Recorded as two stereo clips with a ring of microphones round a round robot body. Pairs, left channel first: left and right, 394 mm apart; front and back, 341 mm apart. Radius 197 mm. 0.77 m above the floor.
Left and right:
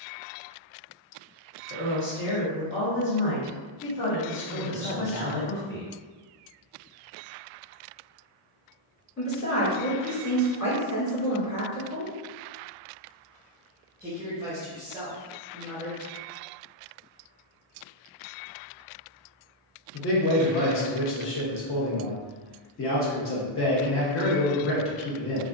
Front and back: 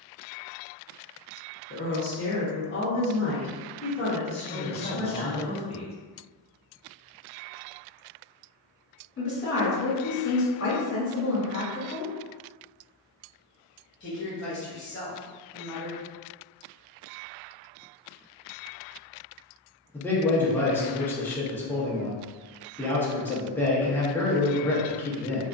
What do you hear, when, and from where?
1.7 s a woman speaking: 55° left, 0.9 m
4.5 s a man speaking: 55° left, 0.6 m
9.2 s a woman speaking: 45° left, 1.7 m
14.0 s a woman speaking: 15° right, 0.9 m
19.9 s a man speaking: 80° left, 0.6 m